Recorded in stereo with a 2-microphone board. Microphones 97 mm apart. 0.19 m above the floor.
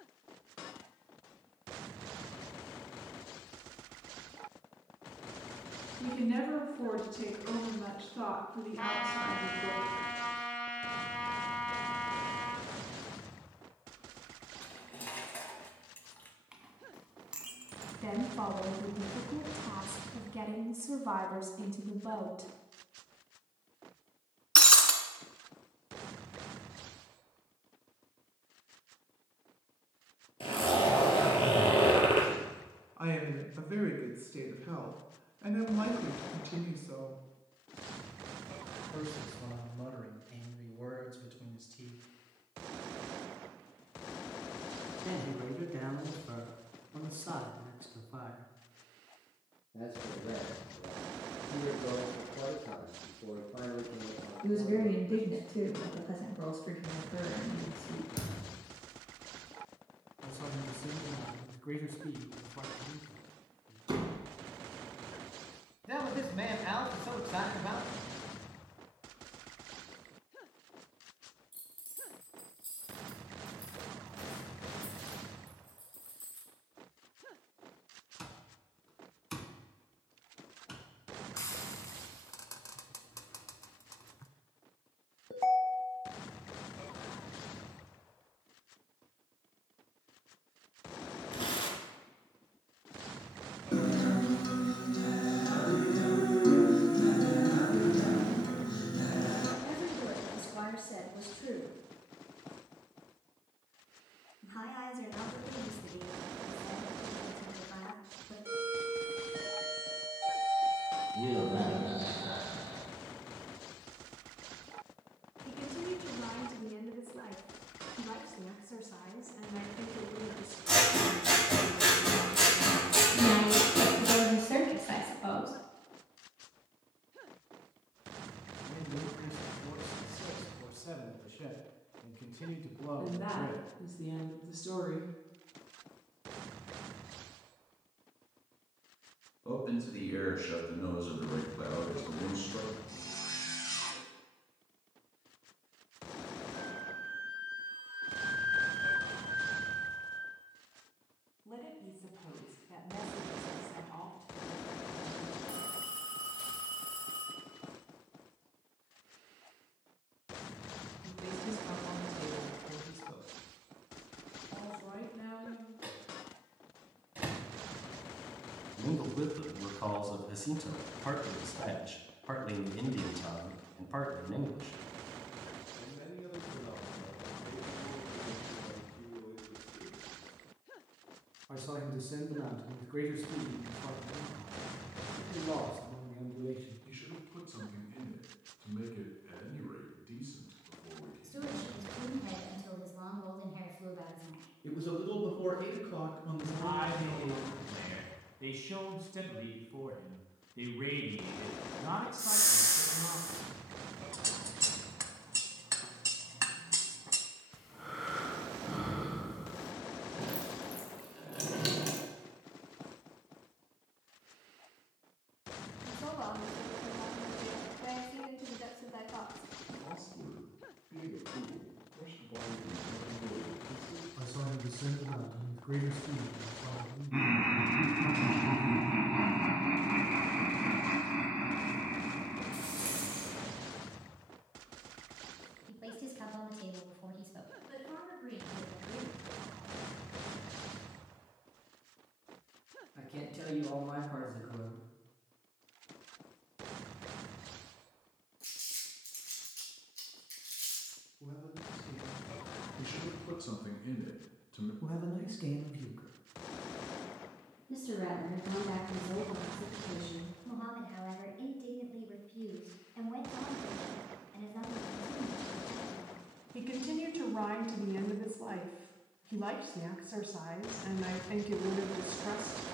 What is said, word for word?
We can never afford to take over much thought for the outside of the book. Then followed the difficult task of getting the survivors into the boat. I am in a very good state of health, and am likely to continue so. Perseus went on muttering angry words between his teeth. Then he laid her down in the fur on the side next to the fire. As for the rest, Peter drove for quite a time before he finally came upon. He was very indignant too about the peasant girls freaking her fur and eating sweet. I saw him descend with greater speed than far from him. Now with this man Alice is so excited about. Continued to blow. And that is the end of the story. Up into the air shot the nose of the red cloud as the wind struck. Let it be supposed that messages are sent off to He placed his cup on the table before he spoke. All's right now. Mingled with them were calls of Jacinto, partly in Spanish, partly in the Indian tongue, and partly in English. And many other phenomena. I saw him descend the mountain with greater speed than far from him. He lost among the undulations. He should have put something in it to make it, at any rate, decent before we came. Stewardship was clean head until his long golden hair flew about his neck. It was a little before eight o'clock on the morning. They shone steadily before him. They radiated, not excitement, but so long, where I see into the depths of thy thoughts. Oswald, being a fool, rushed by him. I saw him descend the mountain with greater speed than far from him. You all my parts of the globe. We'll have a nice game. We should have put something in it to make. We'll have a nice game of euchre. Mister Ratner had gone back to his old occupation. Mohammed, however, indignantly refused and went on fishing, and his uncle continued. He continued to ride to the end of his life. He liked the exercise, and I think it would have distressed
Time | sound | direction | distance
6.0 | a woman speaking | 10° left (ahead or behind) | 1.9 m
8.8 | a trumpet | 10° left (ahead or behind) | 0.6 m
14.6 | cutlery clinking | 20° left (ahead or behind) | 0.7 m
16.5 | a clink | 10° right (ahead or behind) | 0.8 m
18.0 | a woman speaking | 30° right (ahead or behind) | 1.4 m
24.6 | breaking glass | 10° left (ahead or behind) | 0.9 m
30.4 | a zipper | 70° left (ahead or behind) | 1.8 m
33.0 | a woman speaking | 25° right (ahead or behind) | 1.5 m
38.9 | a man speaking | 5° left (ahead or behind) | 3 m
45.0 | a man speaking | 20° right (ahead or behind) | 1.6 m
49.7 | a man speaking | 65° left (ahead or behind) | 2.5 m
54.4 | a woman speaking | 70° left (ahead or behind) | 3 m
58.2 | a thud | 45° left (ahead or behind) | 1.6 m
60.2 | a man speaking | 20° left (ahead or behind) | 1.2 m
63.9 | a door slam | 50° right (ahead or behind) | 1.3 m
65.9 | a man speaking | 15° right (ahead or behind) | 1.0 m
71.5 | keys jangling | 60° left (ahead or behind) | 2 m
78.2 | an alarm clock | centre (ahead or behind) | 1.0 m
81.4 | frying | 35° left (ahead or behind) | 0.5 m
85.3 | a ringtone | 30° left (ahead or behind) | 0.5 m
91.3 | tearing paper | 65° left (ahead or behind) | 1.1 m
93.7 | a guitar | 55° left (ahead or behind) | 0.9 m
99.6 | a woman speaking | 65° left (ahead or behind) | 2.5 m
104.4 | a woman speaking | 30° left (ahead or behind) | 1.9 m
108.5 | a doorbell | 25° right (ahead or behind) | 1.5 m
115.5 | a woman speaking | 25° left (ahead or behind) | 1.7 m
120.7 | scissors | 5° left (ahead or behind) | 1.9 m
123.1 | a woman speaking | 25° left (ahead or behind) | 3 m
128.6 | a man speaking | 30° left (ahead or behind) | 1.3 m
133.0 | a woman speaking | 40° left (ahead or behind) | 2 m
139.4 | a man speaking | 30° left (ahead or behind) | 2.5 m
142.9 | a zipper | 40° left (ahead or behind) | 0.9 m
146.5 | a flute | 60° left (ahead or behind) | 3.5 m
151.4 | a woman speaking | 30° left (ahead or behind) | 2 m
155.5 | a phone ringing | 45° left (ahead or behind) | 3 m
161.0 | a woman speaking | 25° left (ahead or behind) | 1.5 m
164.5 | a woman speaking | 35° left (ahead or behind) | 2.5 m
165.8 | a microwave | 20° right (ahead or behind) | 0.9 m
168.8 | a man speaking | 5° left (ahead or behind) | 1.3 m
175.8 | a man speaking | 50° left (ahead or behind) | 3 m
181.5 | a man speaking | 20° right (ahead or behind) | 1.4 m
186.8 | a man speaking | 25° right (ahead or behind) | 2 m
191.2 | a woman speaking | 40° right (ahead or behind) | 1.7 m
194.6 | a man speaking | 60° left (ahead or behind) | 3 m
196.4 | a man speaking | 35° right (ahead or behind) | 1.4 m
202.2 | a whoosh | 30° left (ahead or behind) | 1.2 m
204.1 | scissors | 35° right (ahead or behind) | 0.6 m
207.5 | breathing | 5° right (ahead or behind) | 0.8 m
210.2 | dripping | centre (ahead or behind) | 2.5 m
215.8 | a woman speaking | 30° left (ahead or behind) | 1.3 m
219.7 | a man speaking | 30° left (ahead or behind) | 3.5 m
224.2 | a man speaking | 50° right (ahead or behind) | 2.5 m
227.1 | laughter | 10° right (ahead or behind) | 2 m
232.5 | a rattle | 50° left (ahead or behind) | 2.5 m
235.7 | a woman speaking | 20° right (ahead or behind) | 1.1 m
237.7 | a woman speaking | centre (ahead or behind) | 2.5 m
242.9 | a man speaking | centre (ahead or behind) | 1.7 m
248.4 | crumpling | 35° left (ahead or behind) | 3.5 m
251.2 | a man speaking | 15° left (ahead or behind) | 3 m
252.8 | a man speaking | 55° left (ahead or behind) | 2 m
254.8 | a man speaking | 20° left (ahead or behind) | 1.3 m
257.7 | a woman speaking | 40° left (ahead or behind) | 2.5 m
260.4 | a woman speaking | 15° left (ahead or behind) | 2 m
266.5 | a woman speaking | 15° right (ahead or behind) | 1.1 m